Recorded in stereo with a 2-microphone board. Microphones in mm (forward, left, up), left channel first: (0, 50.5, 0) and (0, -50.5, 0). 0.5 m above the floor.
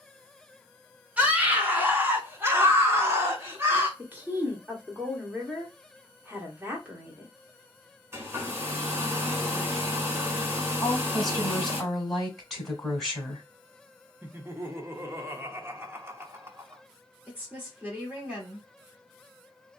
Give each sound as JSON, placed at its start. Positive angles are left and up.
{"t": 1.2, "sound": "a scream", "side_deg": -15, "distance_m": 1.6}
{"t": 4.0, "sound": "a woman speaking", "side_deg": -20, "distance_m": 1.3}
{"t": 8.1, "sound": "a hair dryer", "side_deg": -25, "distance_m": 2.5}
{"t": 10.8, "sound": "a woman speaking", "side_deg": 0, "distance_m": 2.5}
{"t": 14.2, "sound": "laughter", "side_deg": -25, "distance_m": 0.7}
{"t": 17.3, "sound": "a woman speaking", "side_deg": -15, "distance_m": 1.6}